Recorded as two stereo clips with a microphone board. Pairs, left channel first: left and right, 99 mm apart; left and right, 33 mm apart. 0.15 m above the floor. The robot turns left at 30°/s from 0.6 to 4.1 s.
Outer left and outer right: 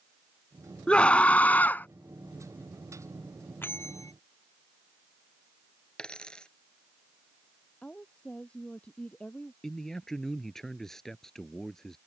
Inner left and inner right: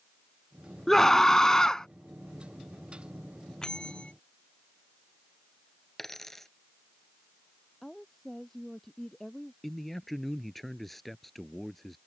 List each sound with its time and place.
0.9 s a scream: 10° left (ahead or behind); by 1.9 s 20° left (ahead or behind)
3.6 s a bell: 20° left (ahead or behind); by 4.1 s 35° left (ahead or behind)
6.0 s a dropped coin: 10° left (ahead or behind)
7.8 s a woman speaking: 10° left (ahead or behind)
9.6 s a man speaking: 5° left (ahead or behind)